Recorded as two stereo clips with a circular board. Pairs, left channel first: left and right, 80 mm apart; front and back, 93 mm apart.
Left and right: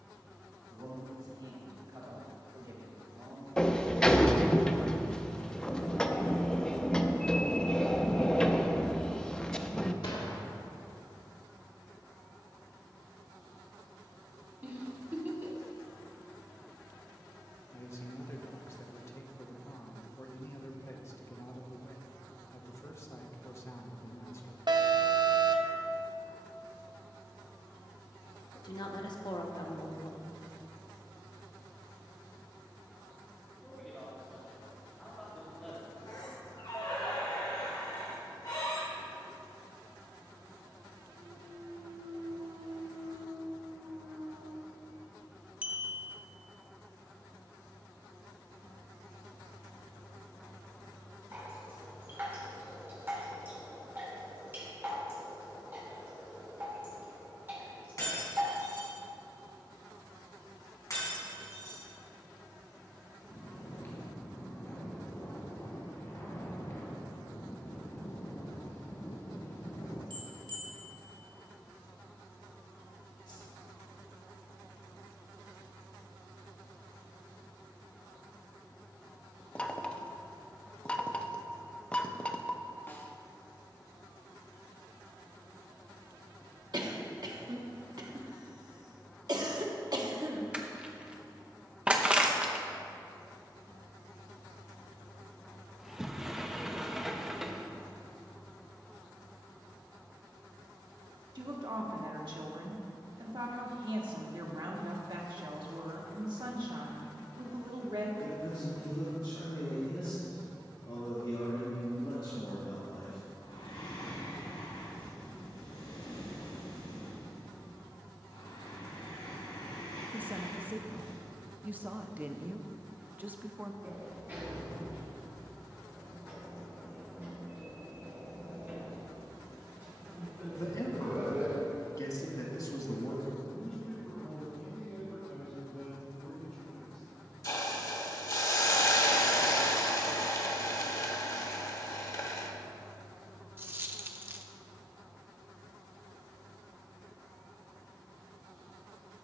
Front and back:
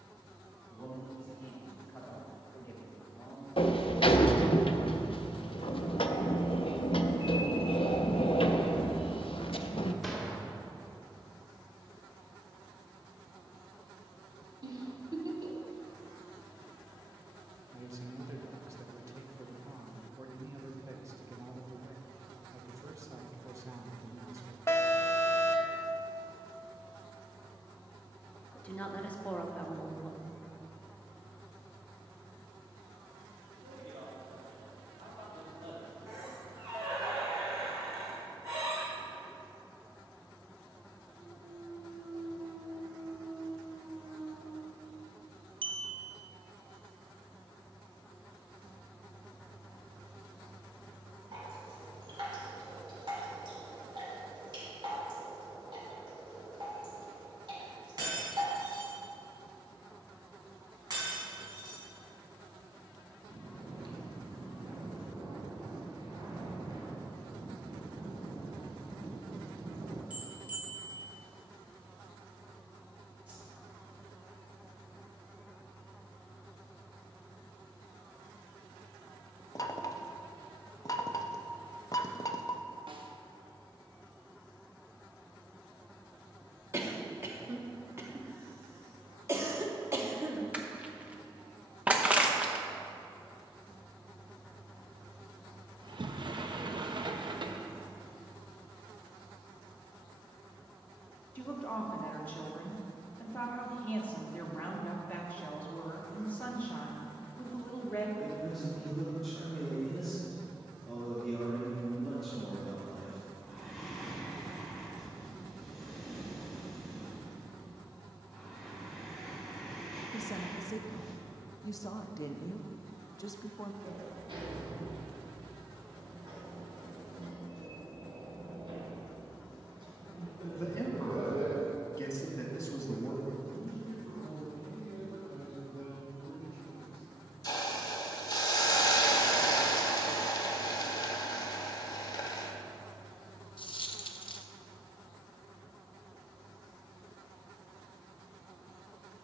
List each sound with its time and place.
0.7 s a man speaking: 75° right, 2.5 m; by 3.5 s 60° right, 1.2 m
3.6 s a sliding door: 10° left, 0.5 m
10.0 s a gunshot: 90° left, 1.6 m
14.6 s a giggle: 150° right, 1.2 m
17.7 s a man speaking: 130° left, 1.0 m
24.7 s an alarm: 60° right, 0.6 m
28.6 s a woman speaking: 70° left, 1.1 m
33.5 s a man speaking: 175° left, 1.4 m
36.1 s a squeak: 125° left, 3 m
41.2 s a clunk: 110° right, 0.6 m
45.6 s a clink: 160° right, 0.6 m
51.3 s dripping: 150° right, 3.5 m
58.0 s breaking glass: 135° left, 3.5 m
63.2 s snoring: 145° left, 2.5 m
70.1 s a bell: 105° right, 1.7 m
73.3 s a whoosh: 105° left, 3 m
79.5 s knocking: 20° left, 0.6 m
82.9 s a snare drum: 155° left, 0.8 m
86.7 s a cough: 120° right, 1.2 m
90.5 s crushing: 135° right, 0.8 m
95.8 s a sliding door: 175° right, 0.6 m
101.3 s a woman speaking: 70° right, 1.3 m
108.2 s a man speaking: 90° left, 1.9 m
113.4 s breathing: 90° left, 2.5 m
120.1 s a woman speaking: 30° right, 0.6 m
123.8 s a sliding door: 150° right, 3 m
130.5 s a man speaking: 50° left, 1.5 m
133.4 s a man speaking: 165° left, 3 m
137.4 s a hiss: 45° left, 1.0 m
143.6 s a dropped coin: 25° right, 0.6 m